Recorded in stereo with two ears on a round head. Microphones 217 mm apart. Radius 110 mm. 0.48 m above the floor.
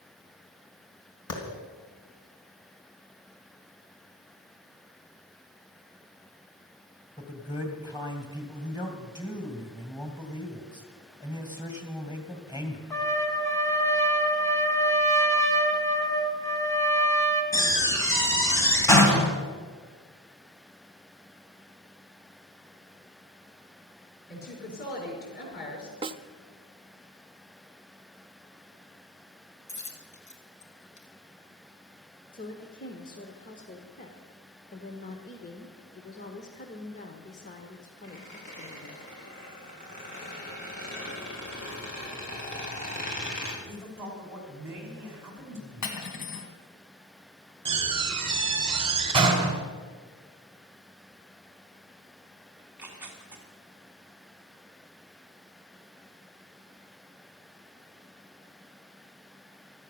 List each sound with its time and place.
1.3 s a clap: 70° left (ahead or behind), 3.5 m
7.2 s a man speaking: 15° left (ahead or behind), 2 m
12.9 s a trumpet: 10° left (ahead or behind), 1.2 m
17.5 s a door slam: 10° left (ahead or behind), 2 m
24.3 s a woman speaking: 40° left (ahead or behind), 6 m
26.0 s a snare drum: 20° right (ahead or behind), 0.6 m
29.7 s a dropped coin: 30° left (ahead or behind), 2 m
32.3 s a woman speaking: 35° left (ahead or behind), 1.1 m
38.0 s a squeak: 35° left (ahead or behind), 6.5 m
43.6 s a man speaking: 10° right (ahead or behind), 4 m
45.8 s cutlery clinking: 80° left, 2 m
47.6 s a door slam: 20° right (ahead or behind), 1.9 m
52.6 s tearing paper: 5° right (ahead or behind), 2.0 m